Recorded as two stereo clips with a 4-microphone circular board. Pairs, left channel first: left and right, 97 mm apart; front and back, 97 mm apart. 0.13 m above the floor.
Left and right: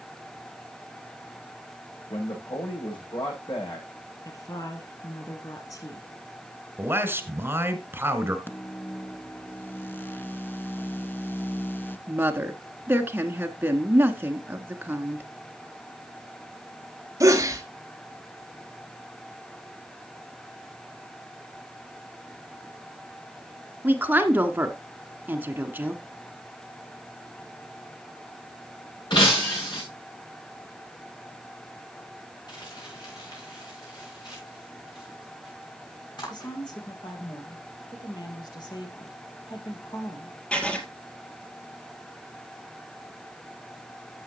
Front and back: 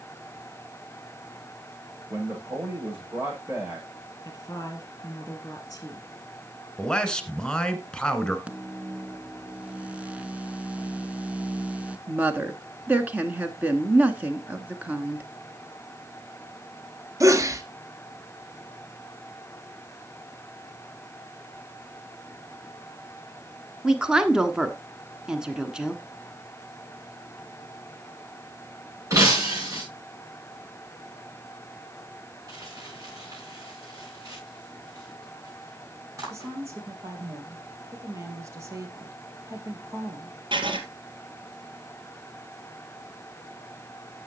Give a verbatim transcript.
When the pony was brought back, the five never got tea. Bless my powder. Mother, there can have been nothing of the kind. We climbed over, answered Ojo. The sign signified him that the man was disabled, had been fallen.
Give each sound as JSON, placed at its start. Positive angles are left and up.
{"t": 2.1, "sound": "a man speaking", "azimuth_deg": 115, "distance_m": 7.0}
{"t": 4.2, "sound": "a woman speaking", "azimuth_deg": 55, "distance_m": 3.0}
{"t": 6.8, "sound": "a man speaking", "azimuth_deg": -70, "distance_m": 1.5}
{"t": 8.5, "sound": "a microwave", "azimuth_deg": 125, "distance_m": 0.9}
{"t": 12.1, "sound": "a woman speaking", "azimuth_deg": -130, "distance_m": 1.1}
{"t": 17.2, "sound": "a sneeze", "azimuth_deg": -135, "distance_m": 1.8}
{"t": 23.8, "sound": "a woman speaking", "azimuth_deg": -115, "distance_m": 1.1}
{"t": 29.1, "sound": "breaking glass", "azimuth_deg": 125, "distance_m": 7.0}
{"t": 32.5, "sound": "crumpling", "azimuth_deg": 130, "distance_m": 7.0}
{"t": 36.3, "sound": "a woman speaking", "azimuth_deg": 125, "distance_m": 3.0}
{"t": 40.5, "sound": "writing", "azimuth_deg": 165, "distance_m": 1.8}